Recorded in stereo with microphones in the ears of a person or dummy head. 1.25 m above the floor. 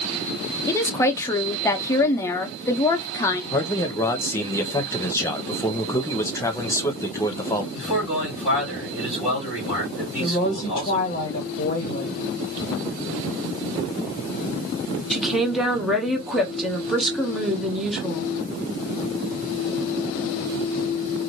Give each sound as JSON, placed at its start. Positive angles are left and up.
{"t": 0.7, "sound": "a woman speaking", "side_deg": 10, "distance_m": 0.5}
{"t": 3.5, "sound": "a man speaking", "side_deg": 20, "distance_m": 0.7}
{"t": 7.7, "sound": "a man speaking", "side_deg": -20, "distance_m": 1.9}
{"t": 10.2, "sound": "a woman speaking", "side_deg": 35, "distance_m": 1.5}
{"t": 15.1, "sound": "a woman speaking", "side_deg": -5, "distance_m": 0.7}